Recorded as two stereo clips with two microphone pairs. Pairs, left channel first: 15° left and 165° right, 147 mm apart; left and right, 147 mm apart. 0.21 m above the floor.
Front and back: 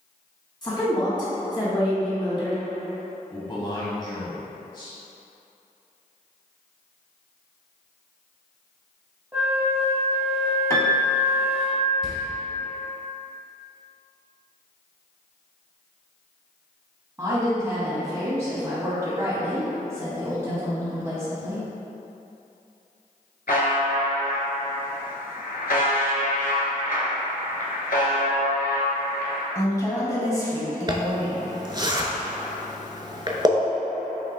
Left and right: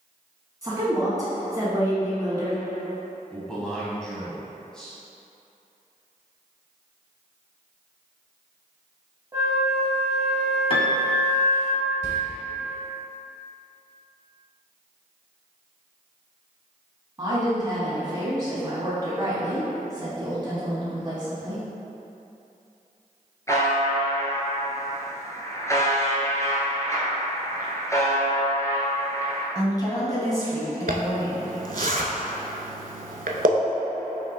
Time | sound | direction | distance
0.6 | a woman speaking | 30° right | 1.8 m
3.3 | a man speaking | 10° left | 1.1 m
9.3 | a flute | 110° right | 1.1 m
10.7 | a piano | 75° left | 0.8 m
12.0 | a door slam | 75° right | 1.7 m
17.2 | a woman speaking | 110° right | 1.1 m
23.5 | a buzzer | 20° left | 0.9 m
29.6 | a woman speaking | 55° left | 1.1 m
30.9 | a zipper | 105° right | 0.6 m